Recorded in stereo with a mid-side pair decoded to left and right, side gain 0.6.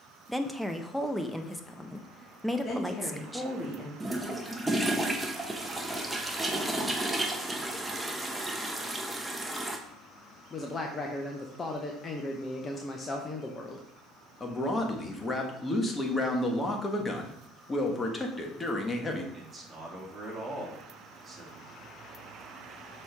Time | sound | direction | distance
0.3 | a woman speaking | straight ahead | 0.8 m
2.6 | a woman speaking | 10° left | 1.8 m
4.0 | a toilet flushing | 10° right | 1.0 m
10.5 | a man speaking | 25° left | 0.9 m
14.4 | a man speaking | 20° left | 1.5 m
19.3 | a man speaking | 25° right | 2.5 m